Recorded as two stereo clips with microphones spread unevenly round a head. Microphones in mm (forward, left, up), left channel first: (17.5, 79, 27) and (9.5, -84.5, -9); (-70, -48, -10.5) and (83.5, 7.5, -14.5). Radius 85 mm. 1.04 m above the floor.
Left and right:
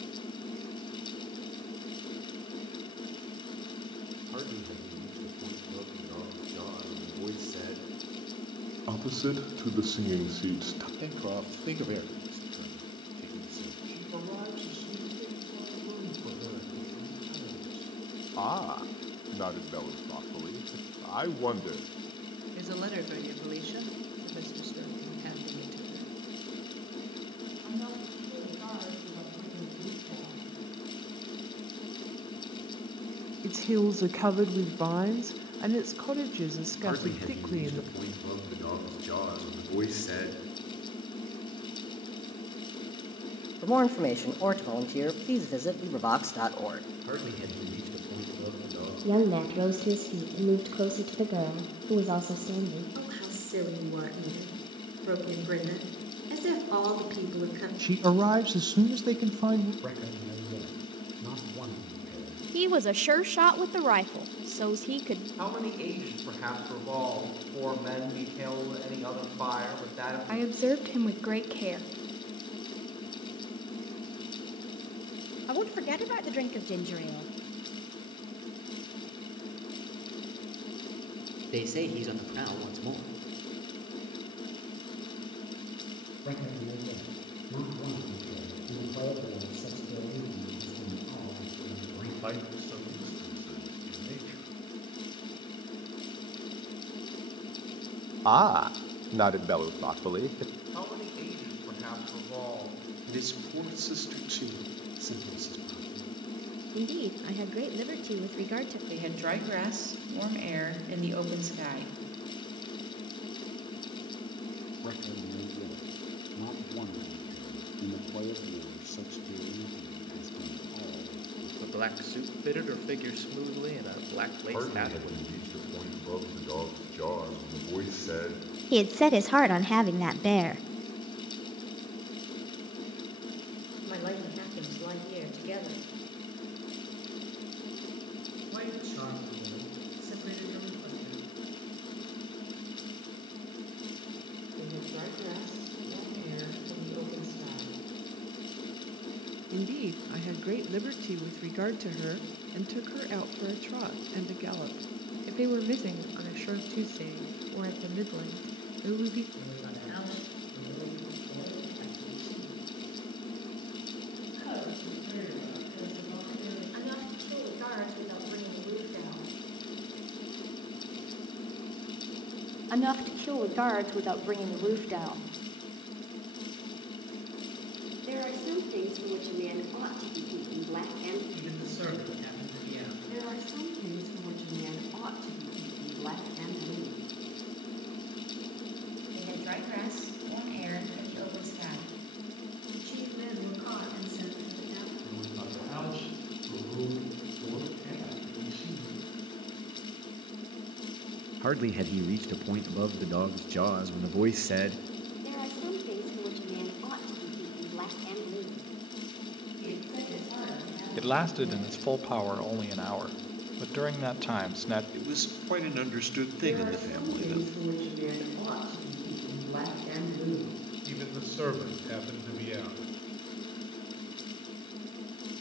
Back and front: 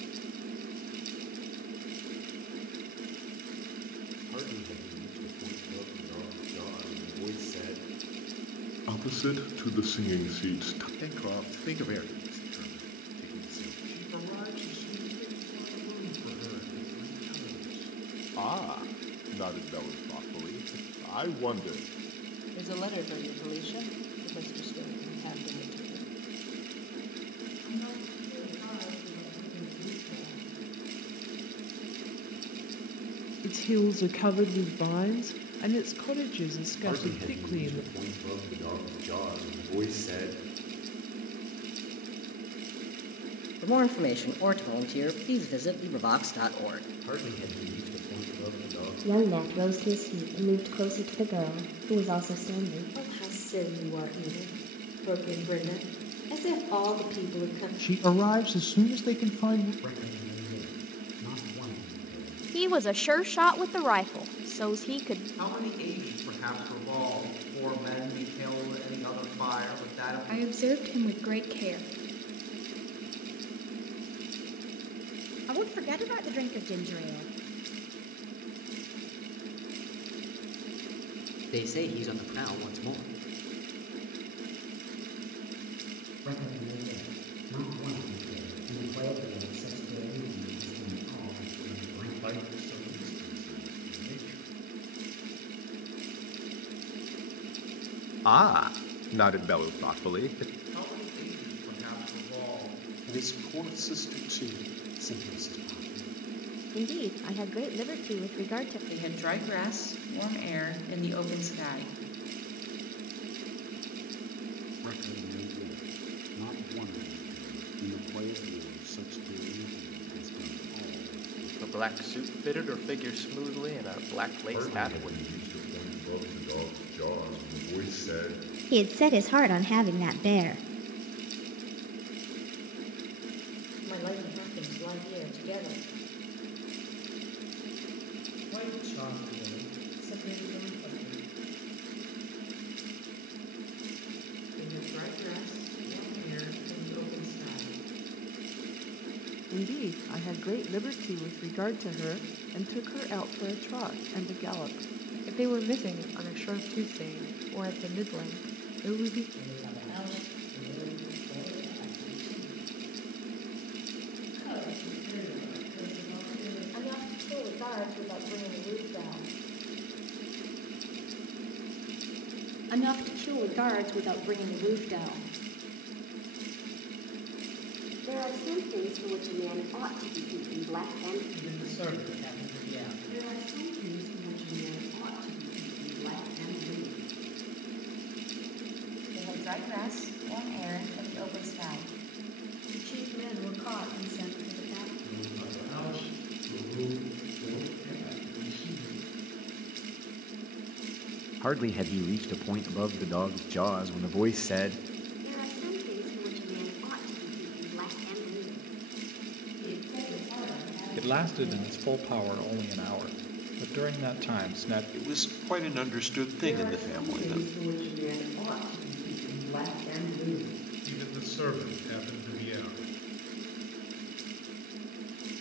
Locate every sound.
4.3 s a man speaking: 30° right, 3.5 m
8.9 s a man speaking: 160° right, 1.6 m
11.0 s a man speaking: 150° right, 1.5 m
13.9 s a man speaking: 155° right, 3 m
18.4 s a man speaking: 160° left, 0.9 m
22.6 s a woman speaking: 100° right, 1.9 m
27.6 s a woman speaking: 175° left, 8 m
33.4 s a woman speaking: 145° right, 1.0 m
36.8 s a man speaking: 70° left, 3 m
43.6 s a man speaking: 165° left, 1.2 m
47.0 s a man speaking: 130° right, 4 m
49.0 s a woman speaking: 40° right, 1.5 m
53.0 s a woman speaking: 105° right, 3 m
57.8 s a man speaking: 110° right, 0.8 m
59.8 s a man speaking: 175° right, 4.5 m
62.5 s a woman speaking: 70° right, 0.5 m
65.4 s a man speaking: 175° right, 4.5 m
70.3 s a woman speaking: 15° right, 2.0 m
75.5 s a woman speaking: 45° left, 1.0 m
81.5 s a man speaking: 135° right, 2.5 m
86.2 s a man speaking: 45° left, 5 m
92.2 s a man speaking: 15° right, 6 m
98.2 s a man speaking: 155° right, 0.7 m
100.7 s a man speaking: 165° left, 4 m
103.1 s a man speaking: 90° right, 2.5 m
106.7 s a woman speaking: 80° right, 1.0 m
108.9 s a woman speaking: 135° right, 2.5 m
114.8 s a man speaking: 40° left, 1.9 m
121.6 s a man speaking: 65° right, 1.6 m
124.5 s a man speaking: 165° left, 4 m
128.7 s a woman speaking: 15° right, 0.6 m
133.9 s a woman speaking: 140° left, 3 m
138.5 s a man speaking: 110° right, 4.5 m
144.6 s a woman speaking: 150° right, 3 m
149.5 s a woman speaking: 85° right, 1.2 m
155.3 s a woman speaking: 65° right, 1.0 m
159.4 s a man speaking: 80° left, 8.5 m
164.3 s a woman speaking: 145° left, 9.5 m
166.7 s a woman speaking: 90° right, 5.5 m
172.7 s a woman speaking: 15° right, 2 m
178.1 s a woman speaking: 50° right, 3 m
181.3 s a man speaking: 95° right, 5.5 m
183.1 s a woman speaking: 5° left, 9 m
189.2 s a woman speaking: 55° right, 6.5 m
192.7 s a woman speaking: 85° right, 5.5 m
195.0 s a man speaking: 175° left, 9 m
201.4 s a man speaking: 75° right, 0.6 m
205.2 s a woman speaking: 25° left, 3.5 m
209.6 s a woman speaking: 140° left, 8 m
211.0 s a man speaking: 5° right, 1.2 m
214.9 s a man speaking: 65° right, 2 m
216.4 s a woman speaking: 125° right, 5 m
220.8 s a man speaking: 175° right, 4 m